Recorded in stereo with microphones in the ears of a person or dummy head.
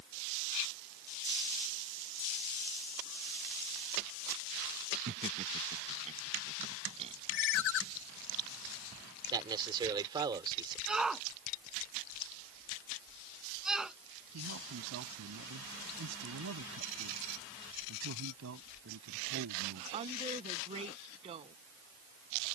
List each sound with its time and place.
5.1 s laughter: 40° right (ahead or behind); by 7.1 s 30° right (ahead or behind)
7.3 s a ringtone: 70° left (ahead or behind)
9.3 s a man speaking: 25° right (ahead or behind)
10.9 s a shout: 5° right (ahead or behind)
14.3 s a man speaking: 80° right
19.9 s a woman speaking: 35° right (ahead or behind)